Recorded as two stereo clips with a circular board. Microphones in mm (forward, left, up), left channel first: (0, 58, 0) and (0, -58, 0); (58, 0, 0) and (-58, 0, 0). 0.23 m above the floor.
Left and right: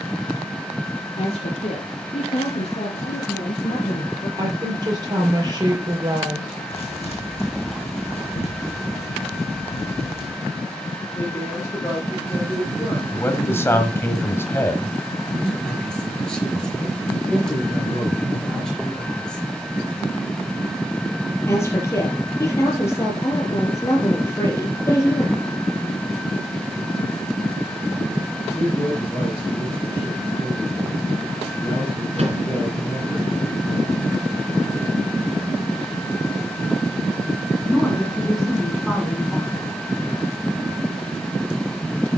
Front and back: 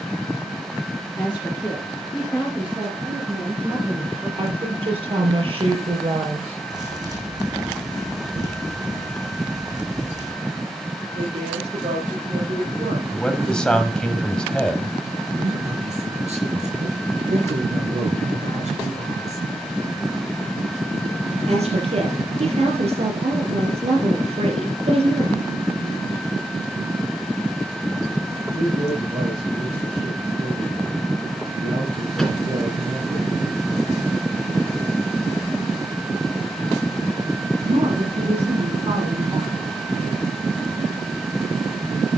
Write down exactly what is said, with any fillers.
As for Kit, he found himself sometimes wondering if I couldn't just tell my sheep to ride. Whether the sound came from his head, As for Kit, he found himself all at once level and free, but ignored. Nor was the return following back.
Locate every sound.
1.2 s a woman speaking: 75° left, 4.5 m; by 4.3 s 115° left, 4.5 m
4.4 s a woman speaking: 145° right, 6 m
6.7 s a thud: 125° left, 4.5 m
11.2 s a woman speaking: 150° left, 3.5 m
13.1 s a man speaking: 70° left, 1.4 m
15.3 s a woman speaking: 175° left, 5.5 m
21.5 s a woman speaking: 155° left, 5 m
28.4 s a man speaking: 165° left, 4.5 m
32.2 s a microwave: 85° right, 3 m
37.6 s a woman speaking: straight behind, 2.5 m